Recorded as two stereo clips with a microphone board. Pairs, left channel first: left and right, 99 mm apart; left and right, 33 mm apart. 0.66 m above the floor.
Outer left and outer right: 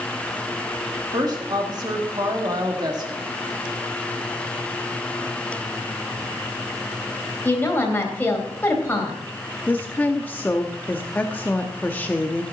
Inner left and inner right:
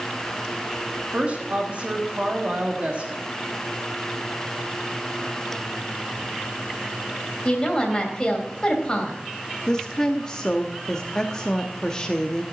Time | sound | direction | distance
1.1 | a woman speaking | 40° right (ahead or behind) | 1.5 m
7.5 | a woman speaking | 20° left (ahead or behind) | 3 m
9.7 | a woman speaking | 20° left (ahead or behind) | 0.7 m